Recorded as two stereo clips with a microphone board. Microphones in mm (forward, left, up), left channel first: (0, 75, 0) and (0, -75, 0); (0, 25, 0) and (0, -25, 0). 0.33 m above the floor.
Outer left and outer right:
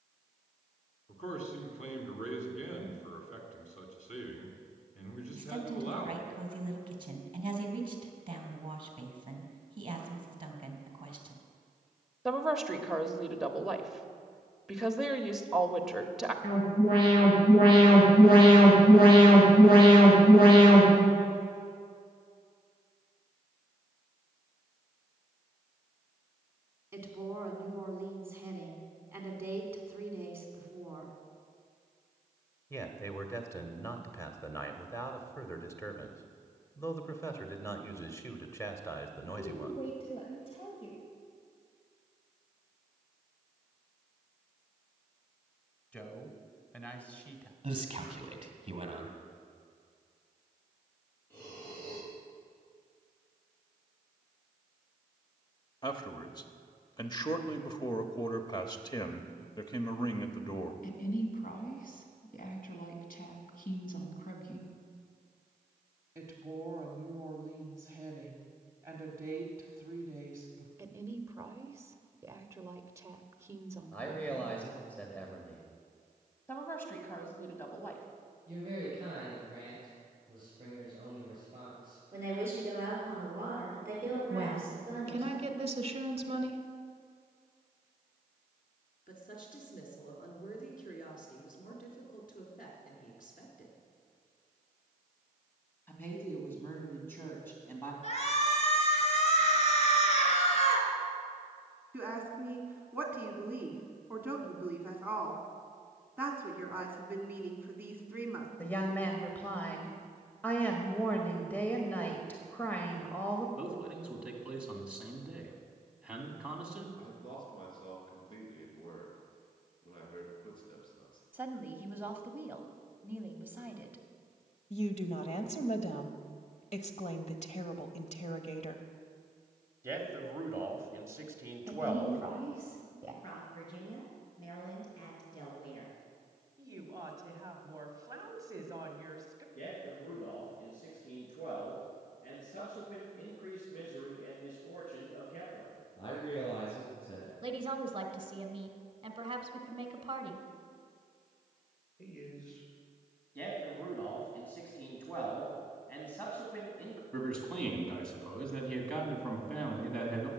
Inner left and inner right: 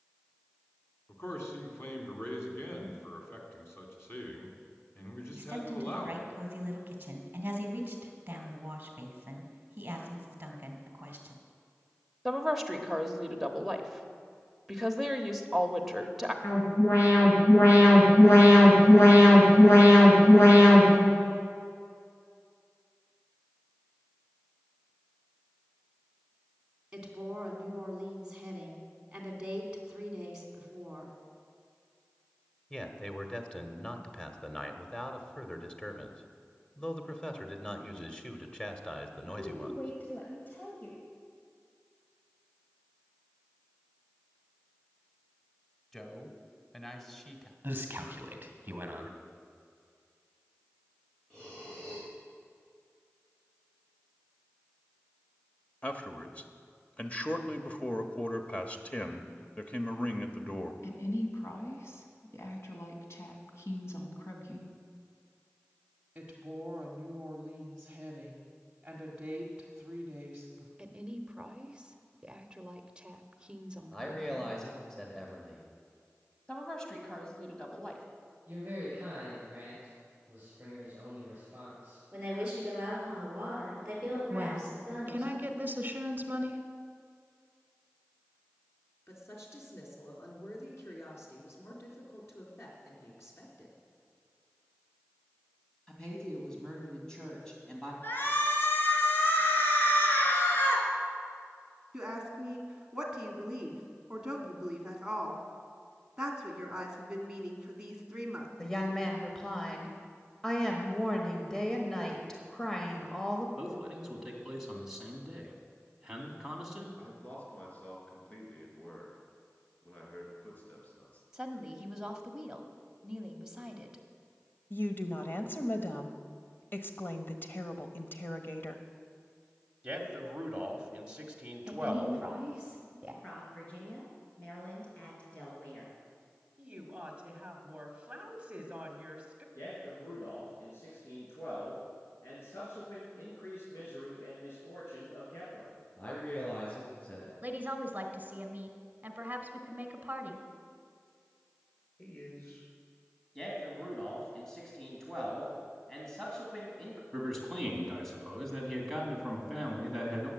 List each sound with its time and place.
1.1 s a man speaking: 50° left (ahead or behind), 3 m
5.3 s a woman speaking: 35° right (ahead or behind), 2.5 m
12.2 s a woman speaking: 5° right (ahead or behind), 1.1 m
16.4 s an alarm: 70° left (ahead or behind), 4.5 m
26.9 s a woman speaking: 15° right (ahead or behind), 3 m
32.7 s a man speaking: 20° left (ahead or behind), 1.3 m
39.4 s a woman speaking: 40° left (ahead or behind), 2 m
45.9 s a man speaking: 10° left (ahead or behind), 1.7 m
47.6 s a man speaking: 35° right (ahead or behind), 2.5 m
51.3 s breathing: 15° left (ahead or behind), 6 m
55.8 s a man speaking: 25° left (ahead or behind), 1.0 m
60.8 s a woman speaking: 65° left (ahead or behind), 2.5 m
66.2 s a woman speaking: 20° right (ahead or behind), 1.6 m
70.8 s a woman speaking: 20° right (ahead or behind), 0.9 m
73.9 s a man speaking: 10° left (ahead or behind), 1.5 m
76.5 s a woman speaking: 15° left (ahead or behind), 2.5 m
78.5 s a man speaking: 25° right (ahead or behind), 5.5 m
82.1 s a woman speaking: 20° right (ahead or behind), 6.5 m
84.3 s a woman speaking: 40° right (ahead or behind), 1.3 m
89.1 s a woman speaking: 60° left (ahead or behind), 4 m
95.9 s a woman speaking: 15° left (ahead or behind), 2.5 m
98.0 s a shout: 45° left (ahead or behind), 3.5 m
101.9 s a woman speaking: 15° right (ahead or behind), 2.5 m
108.6 s a woman speaking: 10° left (ahead or behind), 1.5 m
113.6 s a man speaking: 5° right (ahead or behind), 2.5 m
117.0 s a man speaking: 30° left (ahead or behind), 4 m
121.3 s a woman speaking: 15° right (ahead or behind), 1.6 m
124.7 s a woman speaking: 45° left (ahead or behind), 1.2 m
129.8 s a man speaking: 20° right (ahead or behind), 1.9 m
131.7 s a woman speaking: 20° right (ahead or behind), 1.4 m
133.2 s a woman speaking: 25° left (ahead or behind), 5 m
136.6 s a woman speaking: 25° right (ahead or behind), 1.8 m
139.6 s a man speaking: 60° left (ahead or behind), 4.5 m
146.0 s a man speaking: 35° left (ahead or behind), 5.5 m
147.4 s a woman speaking: 35° right (ahead or behind), 1.5 m
152.0 s a man speaking: 55° left (ahead or behind), 5.5 m
153.3 s a man speaking: 10° left (ahead or behind), 2.5 m
157.1 s a man speaking: 5° left (ahead or behind), 3 m